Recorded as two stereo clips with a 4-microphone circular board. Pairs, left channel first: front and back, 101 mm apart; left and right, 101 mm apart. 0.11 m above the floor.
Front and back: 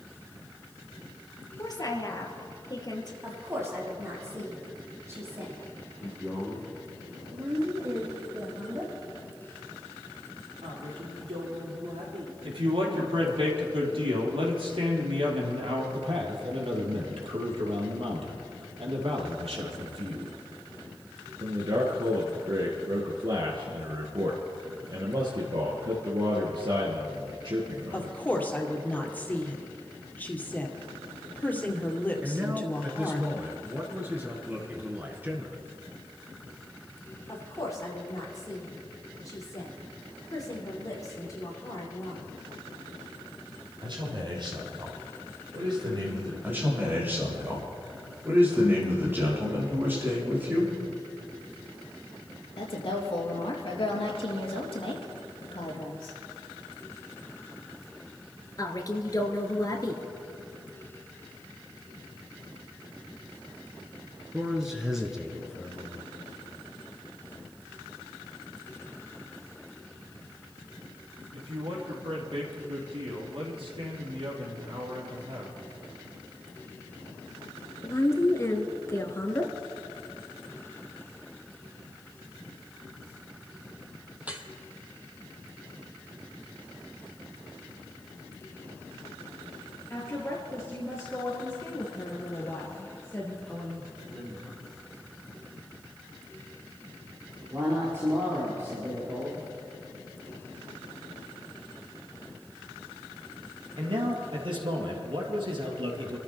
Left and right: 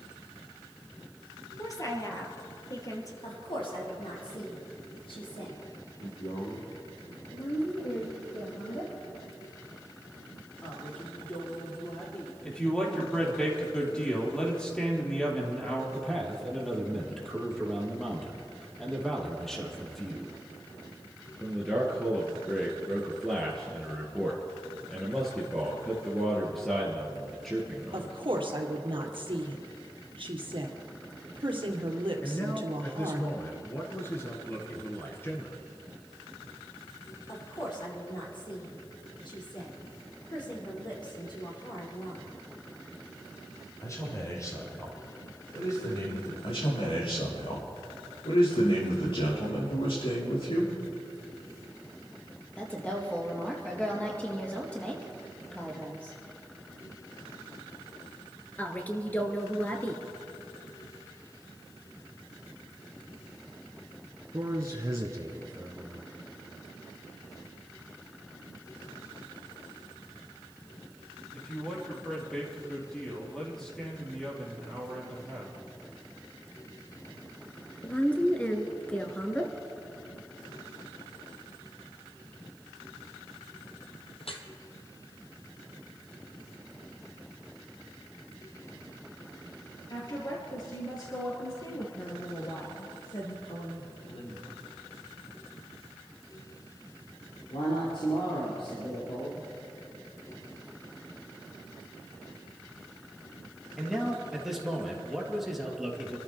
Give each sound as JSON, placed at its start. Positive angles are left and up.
{"t": 1.6, "sound": "a woman speaking", "azimuth_deg": 40, "distance_m": 2.5}
{"t": 3.2, "sound": "a woman speaking", "azimuth_deg": 120, "distance_m": 5.0}
{"t": 6.0, "sound": "a man speaking", "azimuth_deg": 95, "distance_m": 6.5}
{"t": 7.3, "sound": "a woman speaking", "azimuth_deg": 125, "distance_m": 3.5}
{"t": 10.6, "sound": "a woman speaking", "azimuth_deg": 165, "distance_m": 6.5}
{"t": 12.4, "sound": "a man speaking", "azimuth_deg": 170, "distance_m": 3.5}
{"t": 15.9, "sound": "a man speaking", "azimuth_deg": 180, "distance_m": 3.0}
{"t": 21.4, "sound": "a man speaking", "azimuth_deg": 175, "distance_m": 2.0}
{"t": 27.9, "sound": "a woman speaking", "azimuth_deg": -70, "distance_m": 2.5}
{"t": 32.2, "sound": "a man speaking", "azimuth_deg": 130, "distance_m": 1.6}
{"t": 37.3, "sound": "a woman speaking", "azimuth_deg": 55, "distance_m": 6.0}
{"t": 43.8, "sound": "a man speaking", "azimuth_deg": 145, "distance_m": 5.5}
{"t": 46.4, "sound": "a man speaking", "azimuth_deg": 115, "distance_m": 6.0}
{"t": 52.6, "sound": "a woman speaking", "azimuth_deg": 15, "distance_m": 3.5}
{"t": 58.6, "sound": "a woman speaking", "azimuth_deg": 25, "distance_m": 1.5}
{"t": 64.3, "sound": "a man speaking", "azimuth_deg": -100, "distance_m": 1.3}
{"t": 71.3, "sound": "a man speaking", "azimuth_deg": 175, "distance_m": 4.0}
{"t": 77.8, "sound": "a woman speaking", "azimuth_deg": 25, "distance_m": 1.3}
{"t": 84.2, "sound": "dripping", "azimuth_deg": 105, "distance_m": 1.3}
{"t": 89.9, "sound": "a woman speaking", "azimuth_deg": 55, "distance_m": 2.0}
{"t": 93.5, "sound": "a man speaking", "azimuth_deg": 85, "distance_m": 4.5}
{"t": 97.5, "sound": "a man speaking", "azimuth_deg": 120, "distance_m": 5.0}
{"t": 103.8, "sound": "a man speaking", "azimuth_deg": -175, "distance_m": 2.5}